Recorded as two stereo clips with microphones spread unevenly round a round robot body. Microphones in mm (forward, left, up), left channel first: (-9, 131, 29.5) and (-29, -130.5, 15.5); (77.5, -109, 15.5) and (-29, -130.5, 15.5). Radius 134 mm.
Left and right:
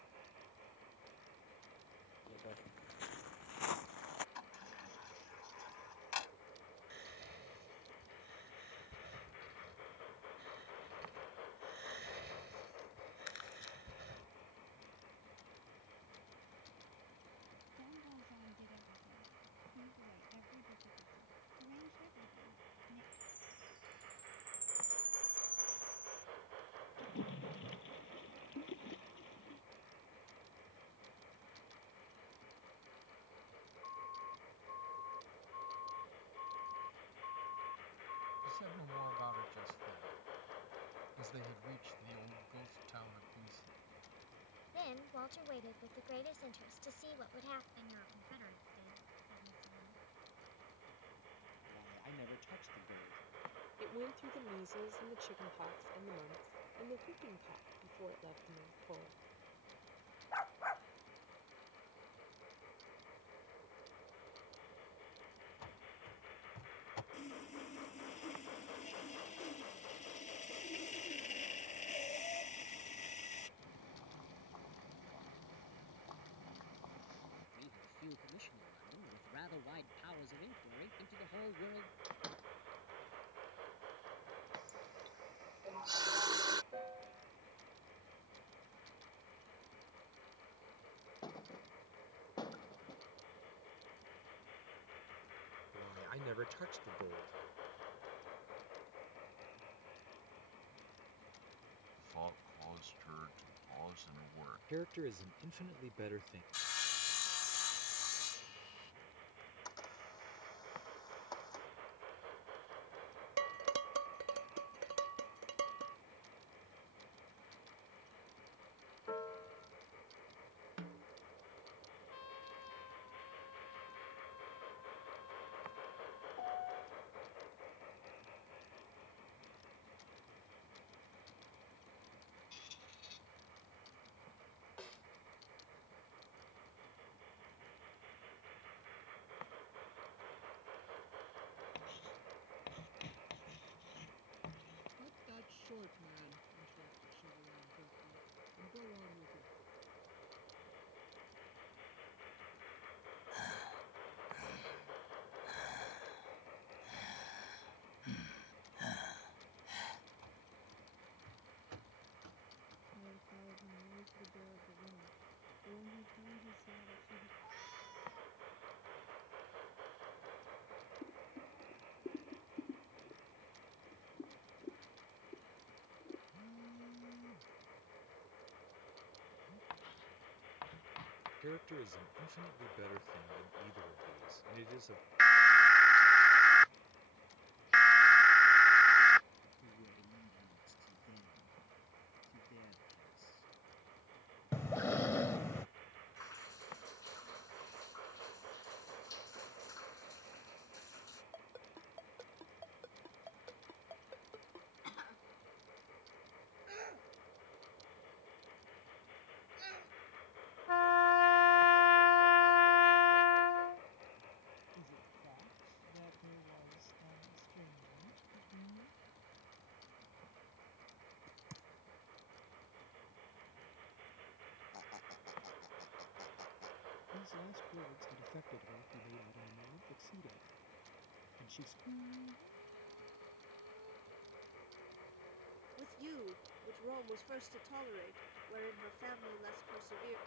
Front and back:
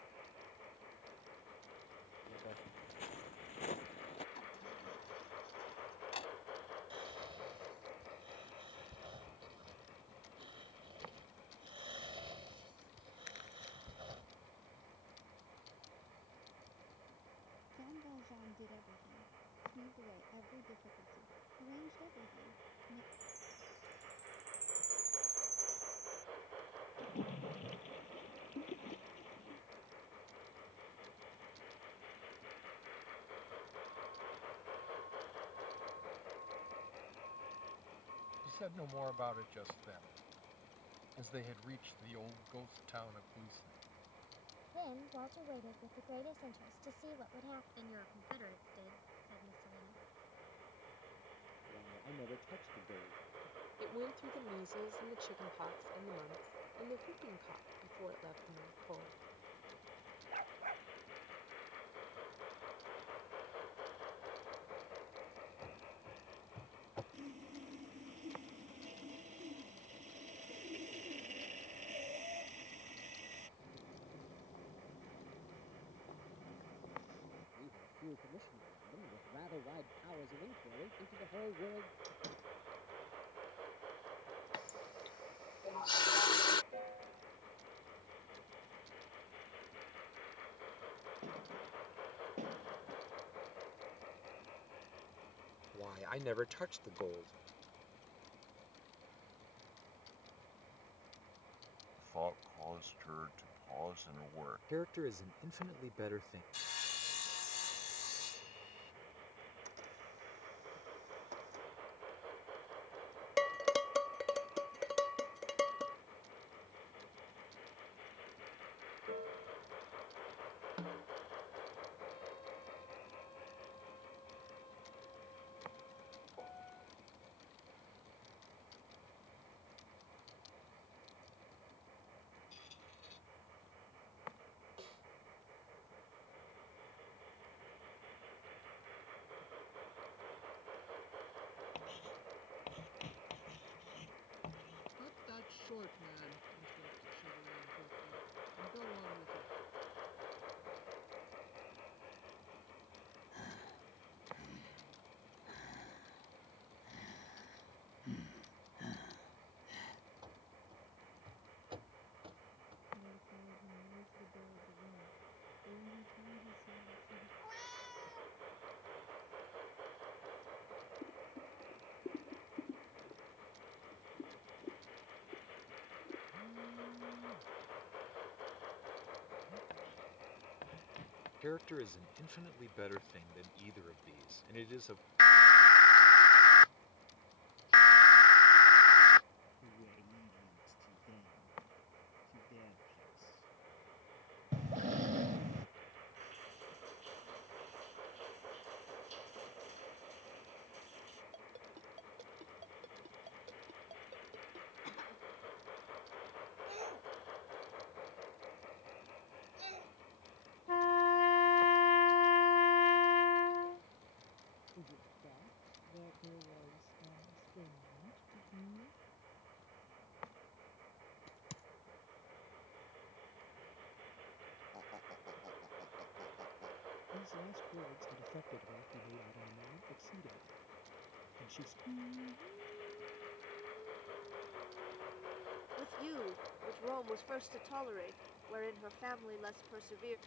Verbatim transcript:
Bye. John Valjean did everything. Smoothed away every difficulty. Arranged everything. He said no more about it just then, as they had reached the old ghost town of Gleeson. Then Walter waited with the greatest interest to see what would happen. "Than your confederates did," said Mister Linnet. "Why, I never touched the bird." "It went through the measles and the chicken pox and the mumps and the whooping cough before it left the North Pole." "We have a field commissioner in London with rather wide powers of inquiry into the whole world." "Why, I never touched the gold." The thought caused her to pause in her work. Character is an infinitely better thing. "Cut that short, man," interrupted Chauvelin gruffly, "and go on with your There followed him nearly to the door of the room, but when he turned he saw that she had... Character is an infinitely better thing than either of these, and it is of... who were allegiant to them, to their place. Is it the fact that there was an estrangement between you? These last words had affected her, he made out in a moment, exceedingly, and she... "With you, which Rome was first to tolerate, wherein her family less persevered..."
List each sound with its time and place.
2.3 s footsteps: 15° left; by 4.2 s 80° left
4.3 s a sliding door: 65° left
6.9 s whispering: 140° right
13.3 s crumpling: 50° left
17.8 s a woman speaking: 115° right
23.1 s a chime: 165° right
27.0 s a splash: 35° left
33.8 s a siren: 125° left
38.5 s a man speaking: 95° right
44.7 s a woman speaking: 125° left
47.8 s a woman speaking: 120° right
51.7 s a man speaking: 85° left
53.8 s a woman speaking: 150° right
60.3 s a dog barking: 165° left
65.6 s running footsteps: 95° left; by 67.0 s 100° left
67.1 s sawing: 150° left
73.6 s boiling: 65° left
77.6 s a man speaking: 115° left
82.0 s a door slam: straight behind
84.5 s a running tap: 25° right
86.7 s a piano: 170° right
91.2 s a thud: 160° left
95.7 s a man speaking: 85° right
102.0 s a man speaking: 105° right
104.7 s a man speaking: 130° right
106.5 s sawing: 45° left
109.4 s a camera shutter: 160° left
113.4 s dishes clattering: 80° right
119.1 s a piano: 160° left
120.8 s a snare drum: 125° right
122.1 s a trumpet: 85° left
126.4 s a piano: 85° left
132.5 s a squeak: 60° left
134.8 s a snare drum: 170° left
141.8 s writing: 30° left
145.0 s a woman speaking: 25° right
153.3 s a gasp: 65° left
160.2 s running footsteps: 120° right; by 162.8 s 135° right
162.9 s a woman speaking: 175° left
167.4 s a cat meowing: 75° right
171.0 s boiling: 25° left
176.3 s a phone buzzing: 140° left
179.7 s writing: 60° left
181.4 s a man speaking: 65° right
185.2 s an alarm: 10° right
189.6 s a man speaking: 35° left
194.5 s breathing: 165° left
196.2 s dripping: 165° left
201.3 s a ringtone: 175° right
204.8 s a cough: 35° left
206.7 s a shout: 150° right
210.7 s a trumpet: 45° left
214.8 s a woman speaking: 75° left
221.3 s a crack: 15° right
224.7 s a squeak: 115° left
227.1 s a man speaking: 35° left
231.8 s singing: 90° left
235.8 s a woman speaking: 95° right